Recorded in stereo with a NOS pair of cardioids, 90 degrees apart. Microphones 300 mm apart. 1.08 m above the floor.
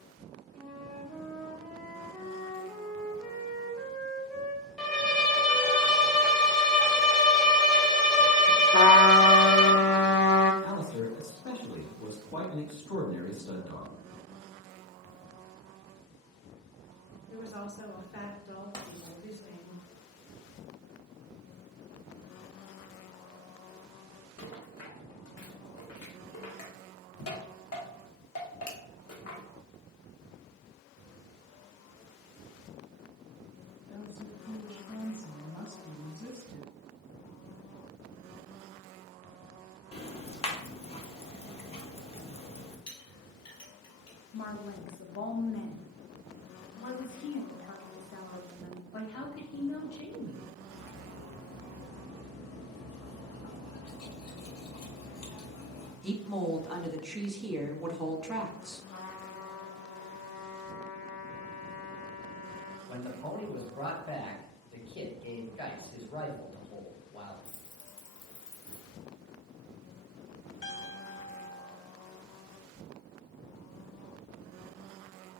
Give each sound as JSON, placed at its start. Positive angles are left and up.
{"t": 0.6, "sound": "a flute", "azimuth_deg": 0, "distance_m": 0.7}
{"t": 4.8, "sound": "a violin", "azimuth_deg": 0, "distance_m": 0.8}
{"t": 8.7, "sound": "a trumpet", "azimuth_deg": 40, "distance_m": 0.6}
{"t": 10.6, "sound": "a man speaking", "azimuth_deg": 60, "distance_m": 1.3}
{"t": 17.3, "sound": "a woman speaking", "azimuth_deg": 35, "distance_m": 1.0}
{"t": 18.7, "sound": "writing", "azimuth_deg": 15, "distance_m": 1.0}
{"t": 24.4, "sound": "a rattle", "azimuth_deg": 55, "distance_m": 0.9}
{"t": 28.7, "sound": "a finger snap", "azimuth_deg": 30, "distance_m": 0.7}
{"t": 33.8, "sound": "a woman speaking", "azimuth_deg": 20, "distance_m": 1.3}
{"t": 39.9, "sound": "ticking", "azimuth_deg": 20, "distance_m": 0.6}
{"t": 42.9, "sound": "a clink", "azimuth_deg": 65, "distance_m": 1.4}
{"t": 44.3, "sound": "a woman speaking", "azimuth_deg": 40, "distance_m": 0.7}
{"t": 48.9, "sound": "a woman speaking", "azimuth_deg": 50, "distance_m": 0.9}
{"t": 50.7, "sound": "cutlery clinking", "azimuth_deg": 55, "distance_m": 0.8}
{"t": 56.0, "sound": "a woman speaking", "azimuth_deg": 0, "distance_m": 0.9}
{"t": 58.9, "sound": "a trumpet", "azimuth_deg": 65, "distance_m": 0.8}
{"t": 62.9, "sound": "a man speaking", "azimuth_deg": 20, "distance_m": 1.1}
{"t": 67.5, "sound": "keys jangling", "azimuth_deg": 45, "distance_m": 0.8}
{"t": 70.6, "sound": "a piano", "azimuth_deg": 25, "distance_m": 1.0}